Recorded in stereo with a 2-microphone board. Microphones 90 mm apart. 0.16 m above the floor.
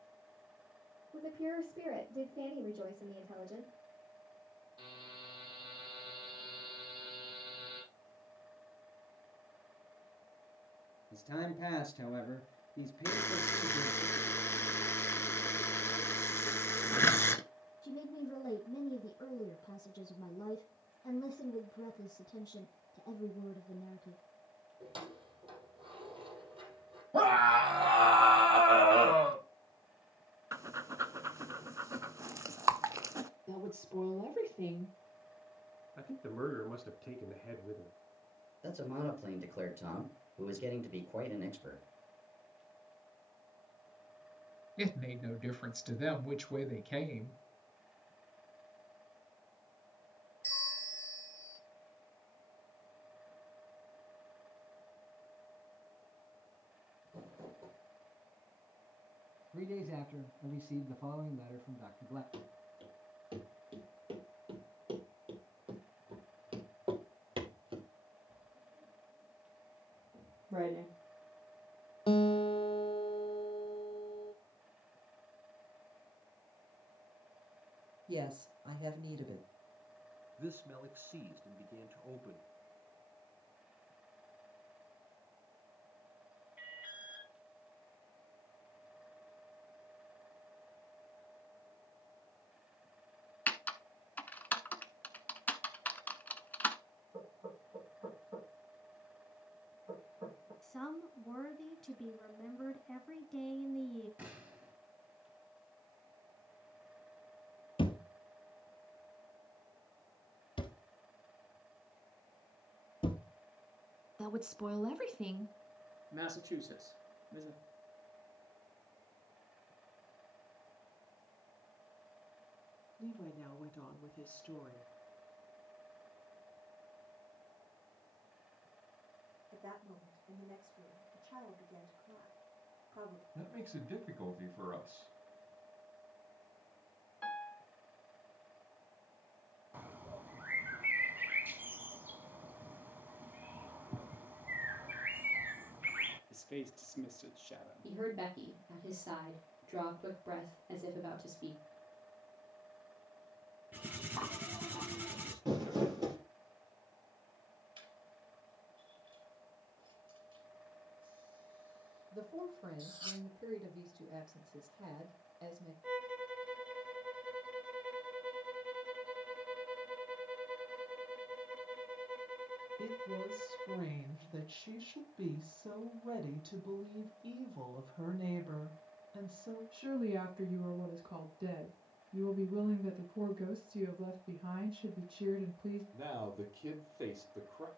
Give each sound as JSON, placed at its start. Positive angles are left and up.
{"t": 1.1, "sound": "a woman speaking", "side_deg": -50, "distance_m": 8.0}
{"t": 4.8, "sound": "a buzzer", "side_deg": -55, "distance_m": 8.0}
{"t": 11.1, "sound": "a man speaking", "side_deg": 45, "distance_m": 3.5}
{"t": 13.1, "sound": "a buzzer", "side_deg": 25, "distance_m": 0.6}
{"t": 17.8, "sound": "a woman speaking", "side_deg": 40, "distance_m": 1.5}
{"t": 24.8, "sound": "keys jangling", "side_deg": -75, "distance_m": 4.0}
{"t": 27.1, "sound": "a scream", "side_deg": -75, "distance_m": 5.5}
{"t": 30.5, "sound": "breathing", "side_deg": -35, "distance_m": 0.5}
{"t": 33.5, "sound": "a woman speaking", "side_deg": -20, "distance_m": 3.5}
{"t": 36.0, "sound": "a man speaking", "side_deg": 0, "distance_m": 1.8}
{"t": 38.6, "sound": "a man speaking", "side_deg": -30, "distance_m": 3.5}
{"t": 44.8, "sound": "a woman speaking", "side_deg": 0, "distance_m": 2.0}
{"t": 50.4, "sound": "a bell", "side_deg": 30, "distance_m": 1.3}
{"t": 57.1, "sound": "crumpling", "side_deg": -40, "distance_m": 5.5}
{"t": 59.5, "sound": "a man speaking", "side_deg": -20, "distance_m": 1.4}
{"t": 62.3, "sound": "running footsteps", "side_deg": -75, "distance_m": 4.5}
{"t": 68.3, "sound": "writing", "side_deg": -55, "distance_m": 4.5}
{"t": 72.1, "sound": "a guitar", "side_deg": 80, "distance_m": 0.8}
{"t": 78.1, "sound": "a woman speaking", "side_deg": -60, "distance_m": 2.5}
{"t": 80.4, "sound": "a man speaking", "side_deg": -25, "distance_m": 1.3}
{"t": 86.6, "sound": "an alarm", "side_deg": -25, "distance_m": 4.0}
{"t": 93.5, "sound": "typing on a keyboard", "side_deg": 20, "distance_m": 0.8}
{"t": 97.1, "sound": "knocking", "side_deg": -60, "distance_m": 6.5}
{"t": 100.6, "sound": "a woman speaking", "side_deg": 5, "distance_m": 1.1}
{"t": 104.2, "sound": "a gunshot", "side_deg": -20, "distance_m": 3.5}
{"t": 107.8, "sound": "a thud", "side_deg": 75, "distance_m": 1.4}
{"t": 114.2, "sound": "a woman speaking", "side_deg": -10, "distance_m": 1.5}
{"t": 116.1, "sound": "a woman speaking", "side_deg": -45, "distance_m": 3.0}
{"t": 123.0, "sound": "a woman speaking", "side_deg": 15, "distance_m": 1.5}
{"t": 129.5, "sound": "a woman speaking", "side_deg": -55, "distance_m": 8.0}
{"t": 133.3, "sound": "a man speaking", "side_deg": -25, "distance_m": 4.0}
{"t": 137.2, "sound": "a piano", "side_deg": 15, "distance_m": 0.6}
{"t": 139.7, "sound": "a bird", "side_deg": -20, "distance_m": 0.7}
{"t": 146.3, "sound": "a man speaking", "side_deg": 5, "distance_m": 3.5}
{"t": 147.8, "sound": "a woman speaking", "side_deg": -40, "distance_m": 4.0}
{"t": 153.7, "sound": "cutlery clinking", "side_deg": -20, "distance_m": 1.7}
{"t": 155.4, "sound": "crumpling", "side_deg": -50, "distance_m": 4.0}
{"t": 157.8, "sound": "laughter", "side_deg": -70, "distance_m": 4.0}
{"t": 162.1, "sound": "a woman speaking", "side_deg": -60, "distance_m": 5.0}
{"t": 165.8, "sound": "a violin", "side_deg": -15, "distance_m": 0.6}
{"t": 172.8, "sound": "a woman speaking", "side_deg": -65, "distance_m": 4.0}
{"t": 179.7, "sound": "a woman speaking", "side_deg": -70, "distance_m": 7.5}
{"t": 185.9, "sound": "a man speaking", "side_deg": -40, "distance_m": 3.5}